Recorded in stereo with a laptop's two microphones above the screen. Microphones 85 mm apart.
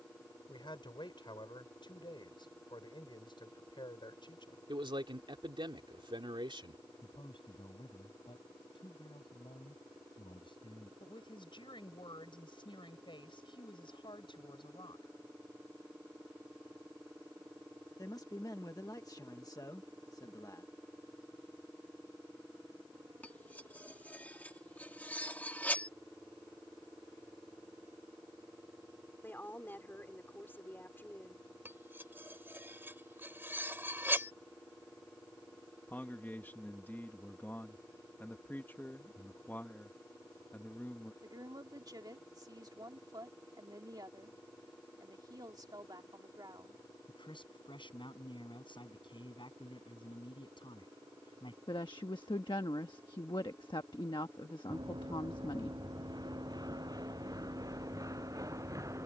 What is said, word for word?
We had to wait, however, two days for the Indians to prepare their chicha. It was like an epidemic of veneration. Supposed to go with her, but two girls alone, you understand. But with his jeering words and sneering face, he was as hard towards a rock. There must be men where the lights shine so, said the lad. They all met her in the course of the afternoon. Congregation indeed were gone, and the preacher and the choir, and the room of... The groom of the gibbet seized one foot and then the other, and the heels fell back on the ground. The crisp, fresh mountain air outside the cave acted as an immediate tonic. My... But as she was so generous, he would accept enough of his Uncle Tom's money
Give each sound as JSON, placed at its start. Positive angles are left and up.
{"t": 0.5, "sound": "a man speaking", "side_deg": 70}
{"t": 4.7, "sound": "a man speaking", "side_deg": -80}
{"t": 7.0, "sound": "a man speaking", "side_deg": 85}
{"t": 11.0, "sound": "a woman speaking", "side_deg": 85}
{"t": 18.0, "sound": "a man speaking", "side_deg": 50}
{"t": 23.2, "sound": "cutlery clinking", "side_deg": 20}
{"t": 29.2, "sound": "a woman speaking", "side_deg": 25}
{"t": 31.6, "sound": "cutlery clinking", "side_deg": -25}
{"t": 35.9, "sound": "a man speaking", "side_deg": 25}
{"t": 41.2, "sound": "a woman speaking", "side_deg": -55}
{"t": 47.1, "sound": "a man speaking", "side_deg": 80}
{"t": 51.7, "sound": "a woman speaking", "side_deg": 70}
{"t": 54.7, "sound": "running footsteps", "side_deg": -65}